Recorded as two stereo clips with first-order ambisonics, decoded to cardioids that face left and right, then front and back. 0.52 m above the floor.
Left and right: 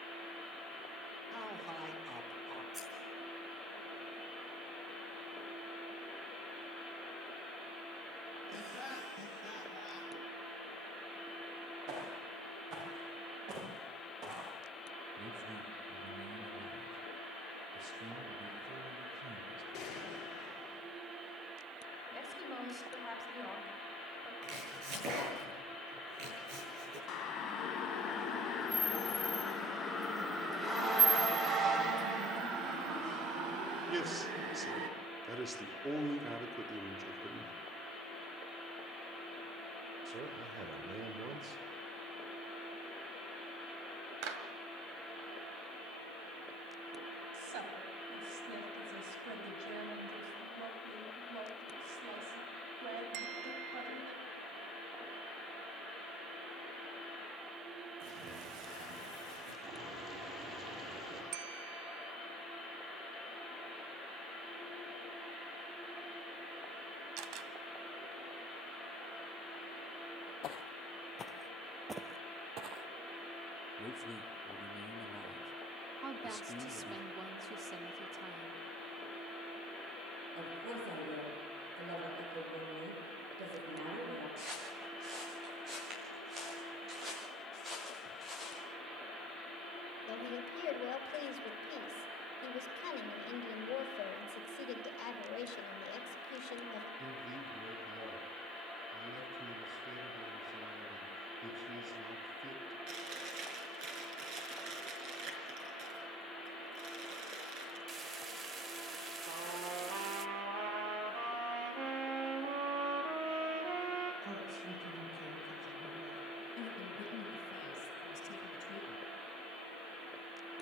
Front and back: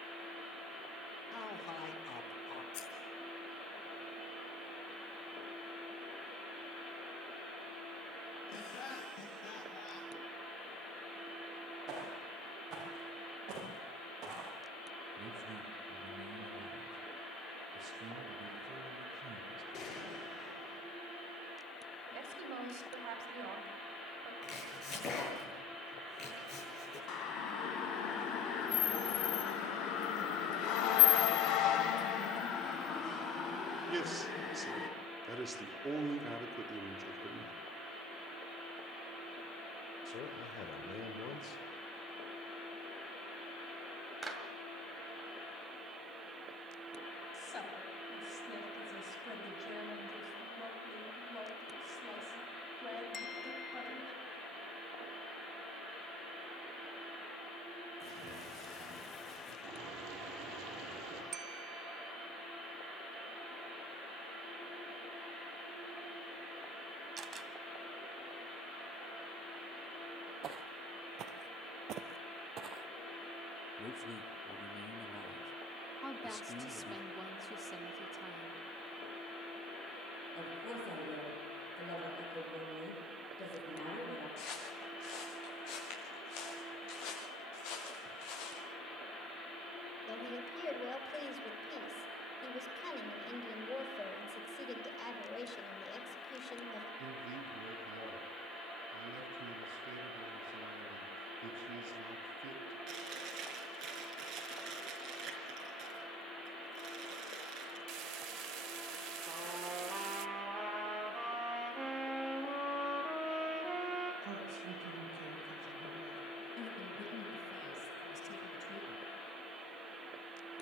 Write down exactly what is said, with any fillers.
How high up are you? If you remain alive, the skin will be thoroughly cleansed. Eskimos, perhaps New York, Yes, sir. That is the only adequate image of him. Sir, I had a man once. So, he sniffed as he spread the jam on this lovely, lovely slice of bread with thick butter. No fleet will remain alive. How best to spend one's Yosemite time. Of course I will. The love of the world. Does it matter what? Though he appeared well pleased with peace, he was cunning in Indian warfare and succeeded to admiration in the execution of... Indeed, Lord Law. I left you in a state of anxiety, which is not fit.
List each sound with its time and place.
1.3 s a man speaking: 25° right, 1.4 m; by 2.6 s 20° right, 2 m
2.7 s scissors: 15° right, 3.5 m
8.5 s laughter: 30° right, 4.5 m
11.9 s footsteps: 120° right, 7.5 m; by 14.5 s 135° right, 8 m
15.2 s a man speaking: 115° right, 3 m
19.7 s a gunshot: 45° left, 6.5 m
22.1 s a woman speaking: 175° left, 2.5 m
24.4 s chopping: 55° right, 8.5 m
27.1 s a siren: 35° left, 3 m; by 34.9 s 70° right, 3 m
33.9 s a man speaking: 135° right, 1.3 m
40.0 s a man speaking: 40° right, 1.3 m
44.2 s a clap: 100° right, 2 m
47.3 s a woman speaking: 75° right, 3.5 m
53.1 s a bell: 70° right, 0.8 m
58.0 s crumpling: 75° right, 7.5 m
59.6 s boiling: 145° right, 7.5 m
61.3 s a bell: 125° right, 0.8 m
67.2 s a camera shutter: 115° right, 0.9 m
70.4 s footsteps: 130° left, 1.0 m; by 72.9 s 125° right, 1.1 m
73.8 s a man speaking: 25° left, 0.7 m
76.0 s a woman speaking: 90° right, 0.7 m
80.3 s a woman speaking: 65° right, 9.5 m
84.4 s footsteps: 40° right, 6.5 m; by 88.7 s 15° right, 7 m
90.1 s a woman speaking: 75° left, 2.5 m
97.0 s a man speaking: 160° right, 6 m
102.9 s chewing: 125° right, 4.5 m
107.9 s frying: 150° right, 0.6 m
109.3 s a trumpet: 95° right, 3.5 m
114.2 s a woman speaking: 145° right, 4.5 m
116.6 s a woman speaking: 55° left, 6 m